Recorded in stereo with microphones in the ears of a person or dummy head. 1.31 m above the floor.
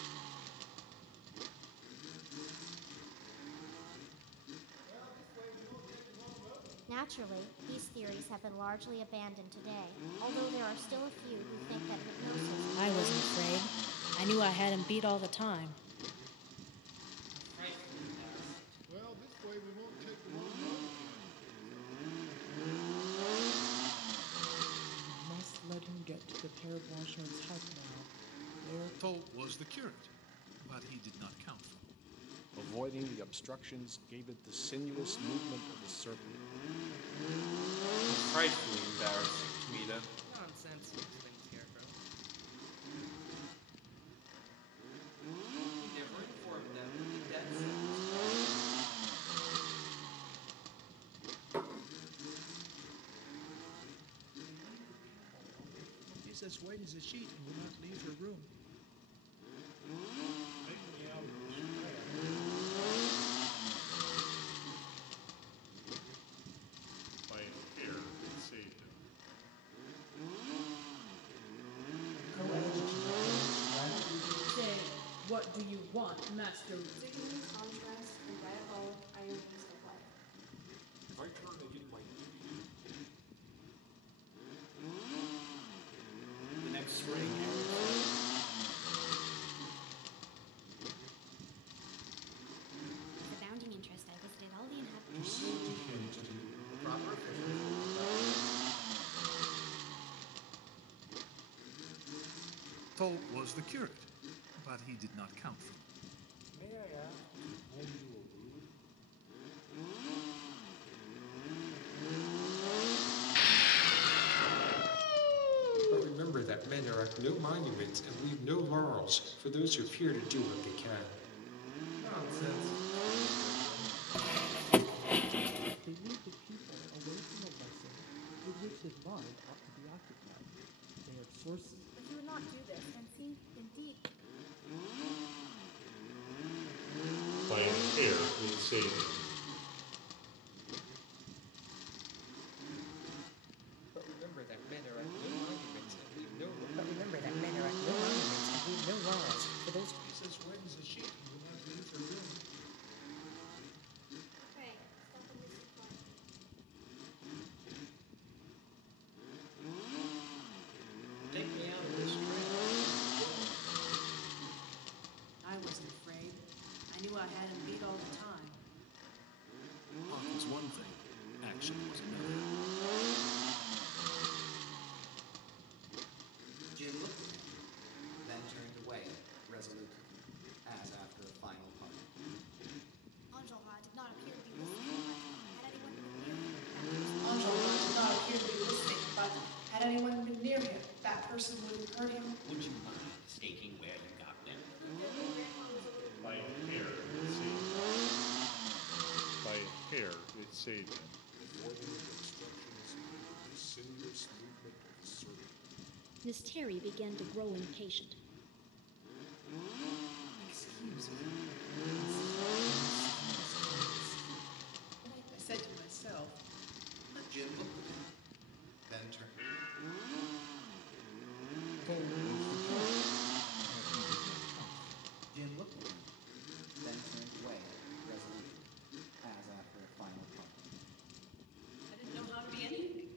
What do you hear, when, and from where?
4.8 s a man speaking: 50° right (ahead or behind), 6 m; by 6.8 s 45° right (ahead or behind), 5 m
6.9 s a woman speaking: 80° right, 0.6 m
12.8 s a woman speaking: 30° left (ahead or behind), 0.8 m
17.3 s a man speaking: 45° right (ahead or behind), 8 m
18.9 s a man speaking: 50° right (ahead or behind), 1.3 m
25.0 s a woman speaking: 35° right (ahead or behind), 1.1 m
29.0 s a man speaking: 70° right (ahead or behind), 1.0 m
32.6 s a man speaking: centre (ahead or behind), 0.6 m
38.1 s a man speaking: 10° left (ahead or behind), 2.5 m
40.3 s a man speaking: 65° right (ahead or behind), 1.6 m
45.8 s a woman speaking: 70° right (ahead or behind), 4.5 m
51.5 s dishes clattering: 10° right (ahead or behind), 0.5 m
54.5 s a man speaking: 30° right (ahead or behind), 6 m
56.2 s a man speaking: 55° right (ahead or behind), 0.8 m
60.6 s a man speaking: 40° right (ahead or behind), 3.5 m
67.3 s a man speaking: 85° left, 2.5 m
72.2 s a woman speaking: 25° left (ahead or behind), 6 m
74.5 s a woman speaking: 50° right (ahead or behind), 2 m
77.0 s a woman speaking: 65° right (ahead or behind), 4.5 m
81.1 s a man speaking: 70° right (ahead or behind), 4 m
86.6 s a man speaking: 10° right (ahead or behind), 3.5 m
93.2 s a woman speaking: 55° right (ahead or behind), 1.6 m
95.1 s a man speaking: 50° right (ahead or behind), 7 m
96.7 s a man speaking: 80° right, 4.5 m
103.0 s a man speaking: 60° right (ahead or behind), 0.9 m
106.5 s a man speaking: 30° left (ahead or behind), 2.5 m
113.3 s a scream: 45° left (ahead or behind), 0.6 m
115.9 s a man speaking: 70° left (ahead or behind), 3 m
122.0 s a man speaking: 85° right, 6.5 m
124.2 s cutlery clinking: 10° left (ahead or behind), 1.2 m
125.9 s a man speaking: 45° right (ahead or behind), 1.0 m
132.0 s a woman speaking: 20° left (ahead or behind), 2.5 m
134.0 s a drawer: 25° right (ahead or behind), 0.8 m
137.5 s a man speaking: 30° right (ahead or behind), 4 m
143.9 s a man speaking: 40° left (ahead or behind), 2.5 m
146.8 s a man speaking: 50° right (ahead or behind), 1.1 m
150.0 s a man speaking: 65° left (ahead or behind), 4.5 m
154.6 s a woman speaking: 40° right (ahead or behind), 4.5 m
161.3 s a man speaking: 60° right (ahead or behind), 4 m
165.4 s a woman speaking: 70° right (ahead or behind), 3 m
170.1 s a man speaking: 80° left, 1.3 m
176.8 s a man speaking: 60° right (ahead or behind), 4 m
183.3 s a woman speaking: 75° left (ahead or behind), 2.5 m
187.2 s a woman speaking: 55° right (ahead or behind), 7.5 m
192.4 s a man speaking: 30° left (ahead or behind), 7 m
194.7 s a woman speaking: 70° left (ahead or behind), 5.5 m
196.2 s a man speaking: 15° left (ahead or behind), 10 m
199.4 s a man speaking: 20° left (ahead or behind), 0.8 m
201.4 s a man speaking: 45° left (ahead or behind), 4 m
206.2 s a woman speaking: 35° right (ahead or behind), 0.8 m
210.4 s a woman speaking: 40° left (ahead or behind), 7 m
215.3 s a woman speaking: 45° left (ahead or behind), 3 m
217.3 s a man speaking: 65° right (ahead or behind), 4 m
219.4 s a bell: 70° left (ahead or behind), 9 m
221.8 s a man speaking: 45° left (ahead or behind), 1.5 m
225.3 s a man speaking: 55° right (ahead or behind), 2.0 m
231.9 s a woman speaking: 45° left (ahead or behind), 8.5 m